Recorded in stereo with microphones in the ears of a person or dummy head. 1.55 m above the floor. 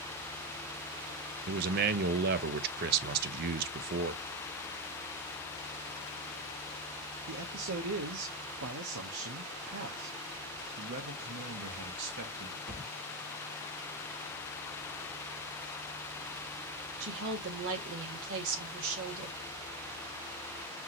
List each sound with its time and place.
1.5 s a man speaking: 50° right (ahead or behind), 0.6 m
7.3 s a man speaking: 75° right (ahead or behind), 0.8 m
10.8 s a man speaking: 65° right (ahead or behind), 1.0 m
12.7 s a thud: 35° right (ahead or behind), 1.7 m
17.0 s a woman speaking: 70° right (ahead or behind), 1.3 m